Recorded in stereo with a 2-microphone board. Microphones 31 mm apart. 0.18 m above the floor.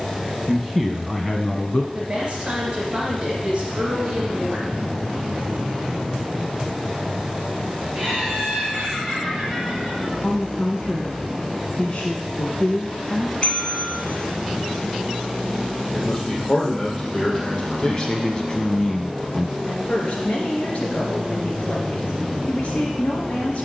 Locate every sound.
0.5 s a man speaking: 10° right (ahead or behind), 1.4 m; by 1.8 s 35° left (ahead or behind), 1.9 m
1.9 s a woman speaking: 35° right (ahead or behind), 3 m
7.9 s laughter: 15° right (ahead or behind), 3 m
10.2 s a woman speaking: 40° left (ahead or behind), 1.5 m
13.4 s a bell: 40° left (ahead or behind), 2 m
15.9 s a man speaking: 30° left (ahead or behind), 4.5 m
17.9 s a man speaking: 30° left (ahead or behind), 1.2 m
19.7 s a woman speaking: 45° left (ahead or behind), 3 m